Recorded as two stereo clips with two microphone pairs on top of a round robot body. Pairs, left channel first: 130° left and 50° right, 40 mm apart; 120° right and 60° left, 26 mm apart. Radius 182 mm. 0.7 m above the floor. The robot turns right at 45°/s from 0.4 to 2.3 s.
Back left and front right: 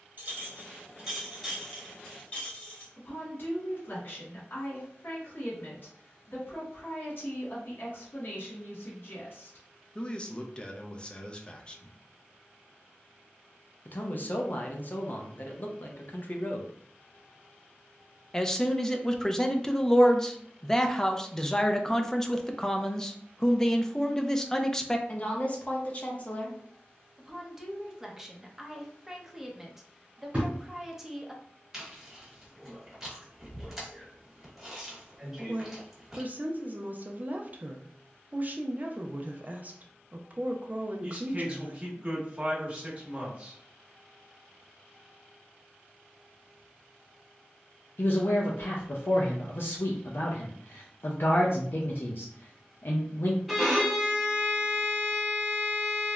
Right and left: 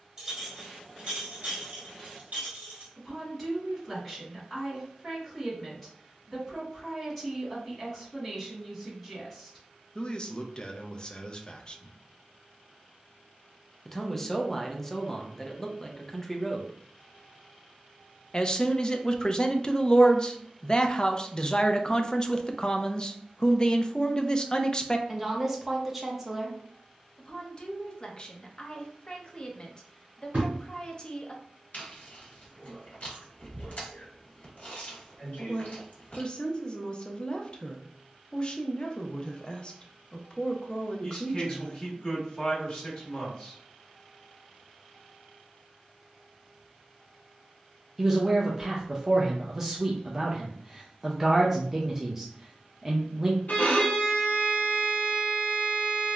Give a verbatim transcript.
Upon due reflection, I frankly admit the propriety of the explanation you suggest. Julius looked at him with satisfaction. The tunnel was so wide and so long that it looked like a country road. As soon as it was presented to the Lords, that House desired a conference with the Commons, whom they informed of this unexpected. And on this point the Chancellor. Upon due reflection, I frankly admit the propriety of. Why, her senses must have left her, or she never would have asked a poor crawling These creature. These cakes will keep good five or six months. He was aware of a path before him, of a suite about him, of guards and dignities, and linked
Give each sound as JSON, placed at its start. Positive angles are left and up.
{"t": 0.2, "sound": "a clink", "azimuth_deg": 0, "distance_m": 1.4}
{"t": 3.0, "sound": "a woman speaking", "azimuth_deg": 155, "distance_m": 1.5}
{"t": 9.9, "sound": "a man speaking", "azimuth_deg": -165, "distance_m": 0.6}
{"t": 13.8, "sound": "a man speaking", "azimuth_deg": 165, "distance_m": 0.7}
{"t": 18.3, "sound": "a man speaking", "azimuth_deg": -150, "distance_m": 0.6}
{"t": 25.1, "sound": "a woman speaking", "azimuth_deg": 125, "distance_m": 0.9}
{"t": 27.2, "sound": "a woman speaking", "azimuth_deg": -110, "distance_m": 0.9}
{"t": 30.3, "sound": "a thud", "azimuth_deg": 15, "distance_m": 0.6}
{"t": 31.7, "sound": "chewing", "azimuth_deg": -125, "distance_m": 1.3}
{"t": 35.5, "sound": "a woman speaking", "azimuth_deg": -70, "distance_m": 0.6}
{"t": 41.0, "sound": "a man speaking", "azimuth_deg": -90, "distance_m": 1.1}
{"t": 48.0, "sound": "a man speaking", "azimuth_deg": 135, "distance_m": 0.6}
{"t": 53.5, "sound": "a violin", "azimuth_deg": -135, "distance_m": 0.7}